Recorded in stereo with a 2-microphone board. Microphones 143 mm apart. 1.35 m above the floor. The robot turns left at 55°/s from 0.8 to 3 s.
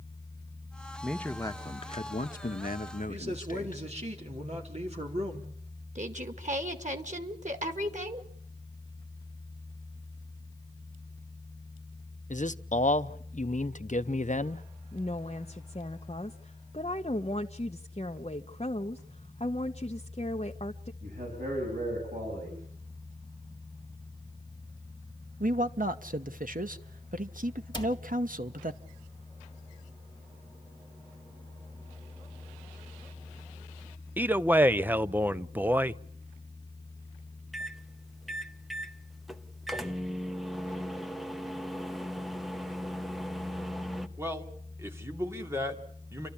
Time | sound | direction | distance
1.0 | a man speaking | straight behind | 1.2 m
3.1 | a man speaking | 50° right (ahead or behind) | 4 m
6.0 | a woman speaking | 60° right (ahead or behind) | 2.5 m
12.3 | a man speaking | 60° left (ahead or behind) | 0.8 m
14.9 | a woman speaking | 45° left (ahead or behind) | 0.9 m
21.0 | a man speaking | 85° right | 8.5 m
25.4 | a man speaking | 70° right (ahead or behind) | 1.1 m
27.7 | a cupboard door | 30° left (ahead or behind) | 1.9 m
34.2 | a man speaking | 10° right (ahead or behind) | 0.6 m
37.5 | a microwave | centre (ahead or behind) | 1.1 m
44.2 | a man speaking | 15° right (ahead or behind) | 2.5 m